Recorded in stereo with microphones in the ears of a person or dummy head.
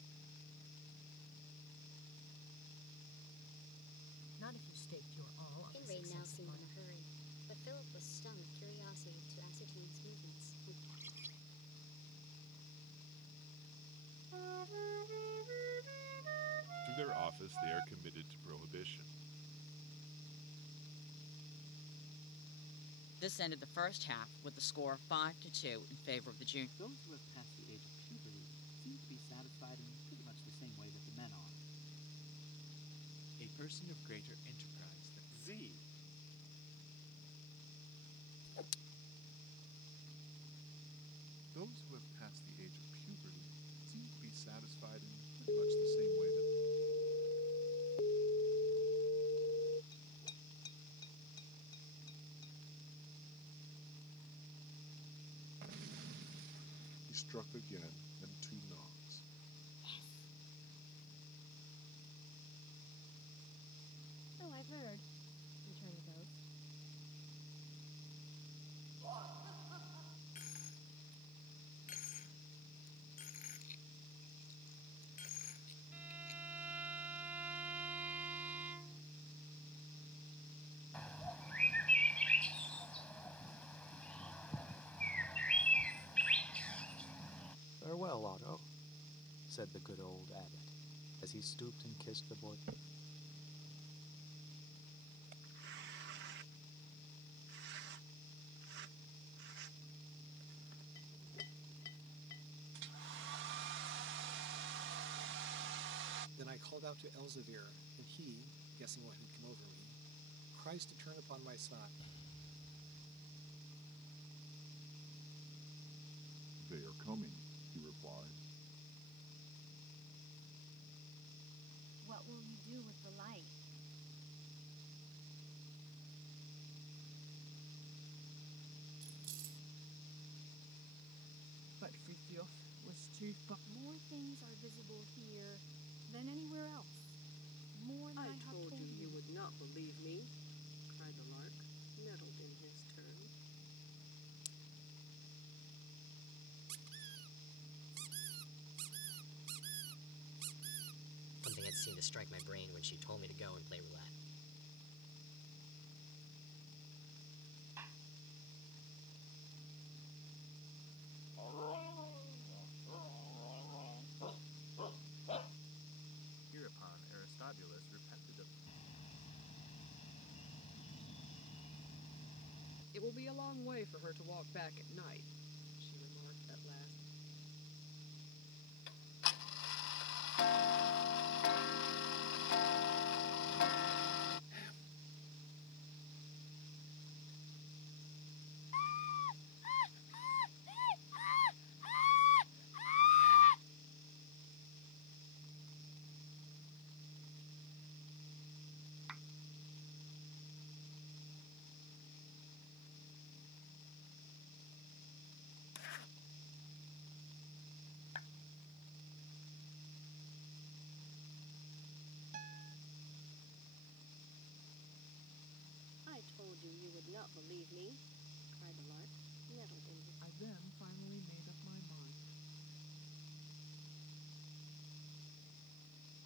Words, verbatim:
Not if you staked your all on Kinraid now seemed in a hurry, but Philip was stung with curiosity to ascertain his movements. To their office, they are committed to prohibition. This ended the first half with the score five to two in favor of the juniors. Those who have passed the age of puberty seem to be satisfied in pretty much the same way that the men are. A person of greater enterprise than Z. Those who have passed the age of puberty seem to be satisfied in pretty much the same way that... He struck again, and two knocks. Yes. Oh, I've heard, returned the ghost. Farewell, Otto, said the good old abbot, as he stooped and kissed the boy. Then I called out to Elzevir, and he, guessing what had come over me, cries to turn upon my side. They are coming, he replied. What will you do with the light? But Frithiof was too far. More things are visible here than anywhere else. More than I, I told, told you you would not believe me, cried the lark, nettled in his turn. Something had seemed to strike my brain when she told me to go and play roulette. Hereupon Aristobulus repented of... It will be a long way for her to walk back at night, she remarked at last. I told you you would not believe me, cried the lark, nettled in his... I then finally made up my mind.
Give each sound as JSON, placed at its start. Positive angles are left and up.
{"t": 4.4, "sound": "a woman speaking", "side_deg": 65}
{"t": 5.7, "sound": "a woman speaking", "side_deg": 55}
{"t": 10.8, "sound": "a bird", "side_deg": -20}
{"t": 14.3, "sound": "a flute", "side_deg": -60}
{"t": 16.9, "sound": "a man speaking", "side_deg": -45}
{"t": 23.2, "sound": "a woman speaking", "side_deg": 55}
{"t": 26.8, "sound": "a man speaking", "side_deg": 25}
{"t": 33.4, "sound": "a man speaking", "side_deg": 50}
{"t": 35.3, "sound": "a man speaking", "side_deg": 10}
{"t": 38.5, "sound": "a whoosh", "side_deg": 55}
{"t": 41.5, "sound": "a man speaking", "side_deg": -70}
{"t": 45.5, "sound": "an alarm", "side_deg": 40}
{"t": 49.9, "sound": "a clink", "side_deg": 20}
{"t": 55.6, "sound": "an explosion", "side_deg": -60}
{"t": 57.1, "sound": "a man speaking", "side_deg": 15}
{"t": 59.8, "sound": "whispering", "side_deg": 25}
{"t": 64.4, "sound": "a woman speaking", "side_deg": 20}
{"t": 69.0, "sound": "laughter", "side_deg": -30}
{"t": 70.3, "sound": "a dropped coin", "side_deg": 35}
{"t": 75.9, "sound": "a violin", "side_deg": -15}
{"t": 80.9, "sound": "a bird", "side_deg": 0}
{"t": 87.8, "sound": "a man speaking", "side_deg": 15}
{"t": 92.7, "sound": "a crack", "side_deg": -50}
{"t": 95.4, "sound": "tearing paper", "side_deg": -70}
{"t": 101.0, "sound": "a clink", "side_deg": 15}
{"t": 102.7, "sound": "a hair dryer", "side_deg": -80}
{"t": 106.4, "sound": "a man speaking", "side_deg": -65}
{"t": 112.0, "sound": "an explosion", "side_deg": 25}
{"t": 116.6, "sound": "a man speaking", "side_deg": -25}
{"t": 122.0, "sound": "a woman speaking", "side_deg": -50}
{"t": 129.0, "sound": "keys jangling", "side_deg": -60}
{"t": 131.8, "sound": "a woman speaking", "side_deg": -65}
{"t": 133.7, "sound": "a woman speaking", "side_deg": -35}
{"t": 138.2, "sound": "a woman speaking", "side_deg": 60}
{"t": 144.4, "sound": "a pop", "side_deg": 20}
{"t": 146.7, "sound": "a squeak", "side_deg": -65}
{"t": 151.4, "sound": "a man speaking", "side_deg": 80}
{"t": 157.8, "sound": "a gunshot", "side_deg": -20}
{"t": 161.4, "sound": "a dog barking", "side_deg": 30}
{"t": 166.5, "sound": "a man speaking", "side_deg": 75}
{"t": 168.7, "sound": "a bird", "side_deg": 30}
{"t": 172.9, "sound": "a woman speaking", "side_deg": 50}
{"t": 178.9, "sound": "ticking", "side_deg": 55}
{"t": 184.5, "sound": "whispering", "side_deg": 45}
{"t": 188.7, "sound": "a scream", "side_deg": 35}
{"t": 199.1, "sound": "a clap", "side_deg": -10}
{"t": 205.8, "sound": "a zipper", "side_deg": 50}
{"t": 208.2, "sound": "a clap", "side_deg": 35}
{"t": 212.3, "sound": "a guitar", "side_deg": -55}
{"t": 216.1, "sound": "a woman speaking", "side_deg": -45}
{"t": 220.2, "sound": "a woman speaking", "side_deg": 70}